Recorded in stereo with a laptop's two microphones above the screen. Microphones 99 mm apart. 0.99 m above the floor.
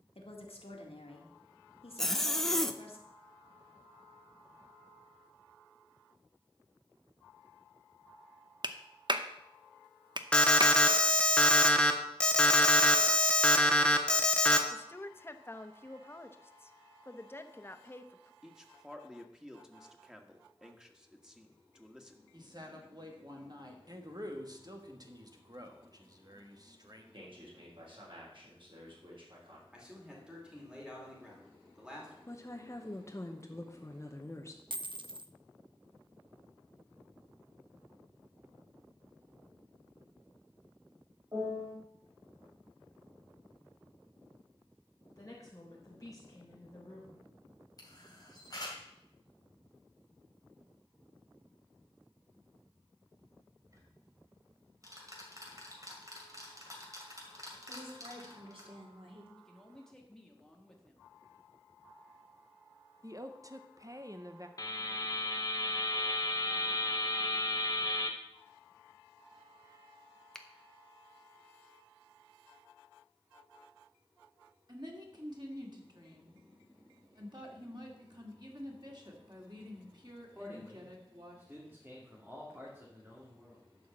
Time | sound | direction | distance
0.1 | a woman speaking | 80° left | 1.9 m
2.0 | a zipper | 5° left (ahead or behind) | 0.5 m
8.6 | a clap | 50° right (ahead or behind) | 0.7 m
10.3 | an alarm | 10° left (ahead or behind) | 1.0 m
14.7 | a woman speaking | 25° left (ahead or behind) | 0.9 m
18.4 | a man speaking | 5° right (ahead or behind) | 1.4 m
22.3 | a woman speaking | 50° right (ahead or behind) | 1.9 m
23.9 | a man speaking | 40° right (ahead or behind) | 1.2 m
27.1 | a man speaking | 60° right (ahead or behind) | 4 m
29.7 | a man speaking | 10° right (ahead or behind) | 2.5 m
32.3 | a woman speaking | 30° left (ahead or behind) | 0.8 m
34.7 | a dropped coin | 55° right (ahead or behind) | 0.6 m
41.3 | a piano | 40° right (ahead or behind) | 3 m
45.1 | a woman speaking | 35° left (ahead or behind) | 3.5 m
47.8 | a camera shutter | 40° left (ahead or behind) | 2.5 m
53.7 | ticking | 35° right (ahead or behind) | 2 m
57.7 | a woman speaking | 65° right (ahead or behind) | 3 m
59.4 | a woman speaking | 5° left (ahead or behind) | 1.4 m
63.0 | a woman speaking | 35° right (ahead or behind) | 0.6 m
64.6 | a buzzer | 40° left (ahead or behind) | 1.0 m
70.3 | a finger snap | 5° left (ahead or behind) | 0.7 m
74.7 | a woman speaking | 45° right (ahead or behind) | 2.5 m
80.3 | a man speaking | 20° right (ahead or behind) | 1.7 m